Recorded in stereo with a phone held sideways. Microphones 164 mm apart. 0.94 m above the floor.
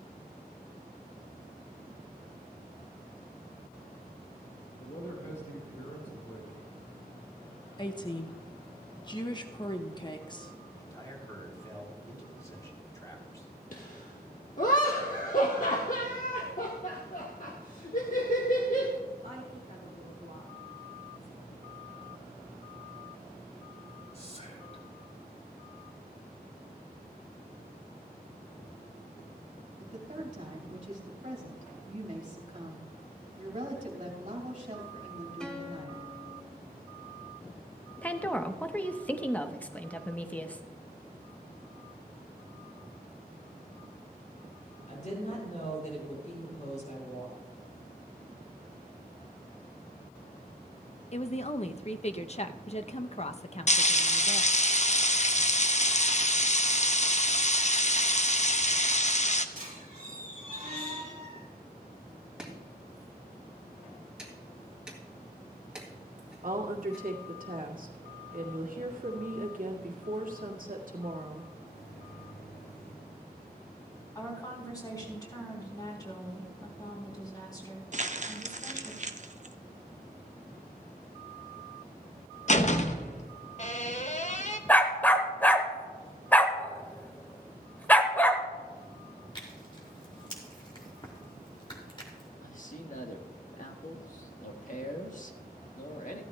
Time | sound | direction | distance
4.8 | a man speaking | 50° left (ahead or behind) | 3.5 m
7.8 | a woman speaking | 25° left (ahead or behind) | 0.8 m
10.7 | a man speaking | 20° left (ahead or behind) | 3 m
13.7 | laughter | 55° left (ahead or behind) | 1.2 m
19.2 | a woman speaking | 60° left (ahead or behind) | 2 m
24.1 | whispering | 40° left (ahead or behind) | 5 m
29.8 | a woman speaking | 50° right (ahead or behind) | 2.5 m
35.4 | a guitar | 5° left (ahead or behind) | 2.5 m
38.0 | a woman speaking | 10° left (ahead or behind) | 0.8 m
44.9 | a woman speaking | 45° left (ahead or behind) | 5.5 m
51.1 | a woman speaking | 40° left (ahead or behind) | 0.5 m
53.7 | frying | 45° left (ahead or behind) | 0.5 m
59.5 | a squeak | 50° right (ahead or behind) | 2.5 m
62.4 | chopping | 5° right (ahead or behind) | 2.5 m
66.4 | a woman speaking | 55° right (ahead or behind) | 1.8 m
71.6 | a microwave | 85° left | 2 m
74.2 | a woman speaking | 25° left (ahead or behind) | 3.5 m
77.9 | crumpling | 50° right (ahead or behind) | 0.6 m
82.5 | a door slam | 45° left (ahead or behind) | 0.8 m
84.7 | a dog barking | 10° left (ahead or behind) | 0.8 m
89.3 | tearing paper | 30° left (ahead or behind) | 2 m
92.4 | a man speaking | 50° left (ahead or behind) | 1.3 m